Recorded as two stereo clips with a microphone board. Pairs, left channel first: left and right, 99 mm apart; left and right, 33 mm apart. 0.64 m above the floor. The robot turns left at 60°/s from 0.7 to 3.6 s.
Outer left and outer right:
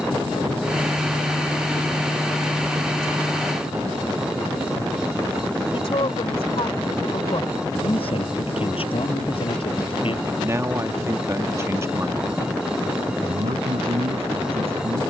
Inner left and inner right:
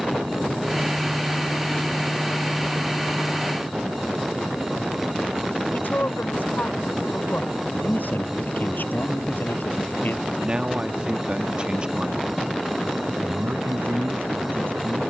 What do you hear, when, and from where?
5.7 s a woman speaking: 70° left (ahead or behind)
7.8 s a man speaking: 65° left (ahead or behind)
10.3 s a man speaking: 30° right (ahead or behind)
13.2 s a man speaking: 80° right